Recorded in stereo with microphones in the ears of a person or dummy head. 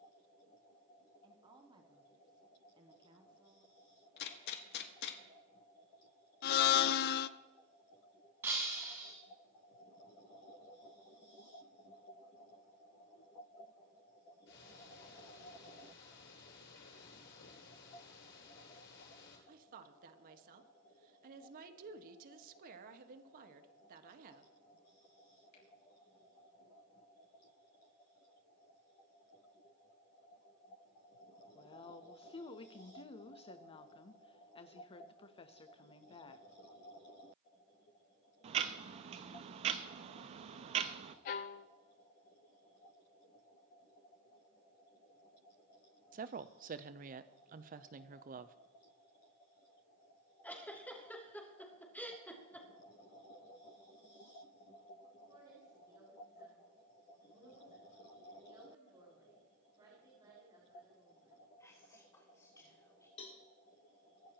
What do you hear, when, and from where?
1.2 s a woman speaking: 20° right (ahead or behind), 1.1 m
4.2 s a gunshot: 55° left (ahead or behind), 1.5 m
6.4 s a blender: 55° left (ahead or behind), 0.6 m
8.4 s breaking glass: 5° right (ahead or behind), 1.6 m
14.5 s ticking: 70° left (ahead or behind), 9 m
19.5 s a woman speaking: 55° right (ahead or behind), 1.5 m
25.5 s a finger snap: 55° left (ahead or behind), 4 m
31.6 s a woman speaking: 35° left (ahead or behind), 0.9 m
38.4 s ticking: 35° right (ahead or behind), 0.8 m
41.2 s a violin: 50° left (ahead or behind), 0.5 m
46.1 s a woman speaking: 40° right (ahead or behind), 0.6 m
50.4 s a giggle: 5° left (ahead or behind), 3 m
55.3 s a woman speaking: 20° right (ahead or behind), 5.5 m
61.6 s whispering: 20° left (ahead or behind), 6 m
63.2 s a cowbell: 35° left (ahead or behind), 1.4 m